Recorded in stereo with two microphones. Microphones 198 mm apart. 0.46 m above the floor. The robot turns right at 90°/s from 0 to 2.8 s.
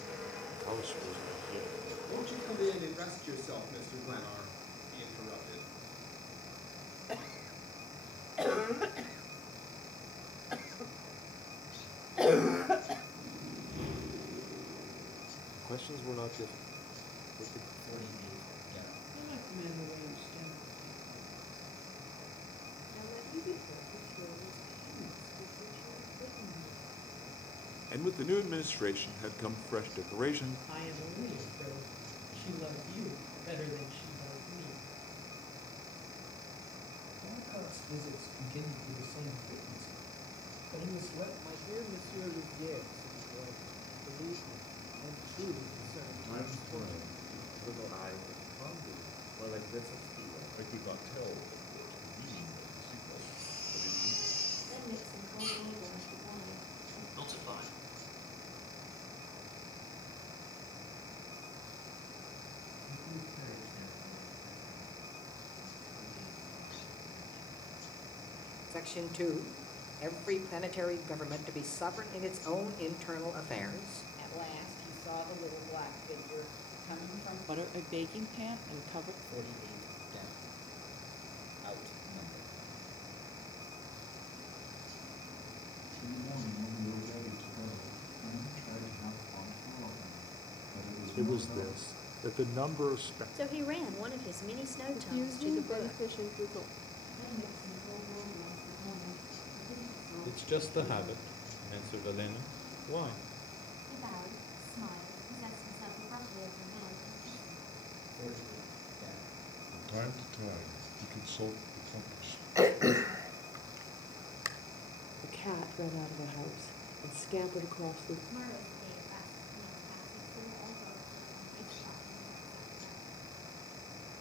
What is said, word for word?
Won't you come in and rest yourself, Mister Glennar? He interrupted. Questions were not given. What do you mean? Yeah. I like Commander Williamstown. Now let me be careful to throw his pants before trying to. And with the new administration had come fresh decoration. I am only afraid she loves you better than she loves me. Walcott's visits continued with the same frequency, but he was left. My dear Monsieur Lugier, believe me, I'm truly concerned. I'm spoiled. Little eyes of fondly, or like this of steel. I could not tell what to mean of the sequel, but it is. That makes him call the eyebrows to wine. Not so fine. Section two, every planetary government to be sovereign in its own internal affairs. At last he saw the little black figure coming from butter a baking pan and covered forty-eight down. Outnumbered. Every morning when we were ready to go, Clement tried to have fun for all, but it was, it was this, that the number of spectacles. So he ran one of his mini snow tunnels to the brook. It's just a habit, answered Elena. Why? He bowed, smiled, possessed himself abruptly of her hand, and kissed her. From time to time, he consulted the compass. The cat ran out of the house and scampered across the...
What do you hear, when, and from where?
0.6 s a man speaking: 145° right, 1.0 m; by 2.0 s 20° right, 1.0 m
2.1 s a man speaking: 125° left, 6.5 m; by 5.6 s 170° right, 6.5 m
7.1 s a cough: 5° right (ahead or behind), 1.0 m
13.2 s a whoosh: 35° right (ahead or behind), 3 m
15.6 s a man speaking: 20° left (ahead or behind), 0.9 m
17.8 s a man speaking: 40° left (ahead or behind), 3.5 m
19.1 s a woman speaking: 35° right (ahead or behind), 5 m
22.9 s a woman speaking: 45° left (ahead or behind), 1.9 m
27.9 s a man speaking: 10° left (ahead or behind), 0.9 m
30.7 s a woman speaking: centre (ahead or behind), 10 m
37.2 s a man speaking: 30° right (ahead or behind), 9 m
41.4 s a man speaking: 20° right (ahead or behind), 1.6 m
46.1 s a man speaking: 5° left (ahead or behind), 4.5 m
47.5 s a man speaking: centre (ahead or behind), 2 m
50.5 s a man speaking: 60° left (ahead or behind), 2 m
53.2 s a baby crying: 5° left (ahead or behind), 9 m
54.7 s a woman speaking: 15° right (ahead or behind), 8 m
57.1 s a man speaking: 20° right (ahead or behind), 4 m
62.9 s a man speaking: 45° right (ahead or behind), 7 m
68.7 s a man speaking: 5° left (ahead or behind), 1.7 m
74.2 s a woman speaking: 35° left (ahead or behind), 3 m
77.5 s a woman speaking: 30° right (ahead or behind), 0.8 m
79.2 s a man speaking: 35° right (ahead or behind), 2.5 m
86.0 s a man speaking: 30° left (ahead or behind), 4 m
91.2 s a man speaking: 20° right (ahead or behind), 0.7 m
93.3 s a woman speaking: centre (ahead or behind), 1.5 m
94.9 s a woman speaking: 20° left (ahead or behind), 0.7 m
97.2 s a woman speaking: 10° left (ahead or behind), 5.5 m
100.2 s a man speaking: 45° left (ahead or behind), 1.1 m
103.9 s a woman speaking: 25° right (ahead or behind), 4.5 m
108.1 s a man speaking: 20° right (ahead or behind), 3 m
109.7 s a man speaking: 65° right (ahead or behind), 1.8 m
112.5 s throat clearing: 15° right (ahead or behind), 1.1 m
115.2 s a woman speaking: 40° left (ahead or behind), 1.2 m
118.3 s a woman speaking: 30° right (ahead or behind), 5 m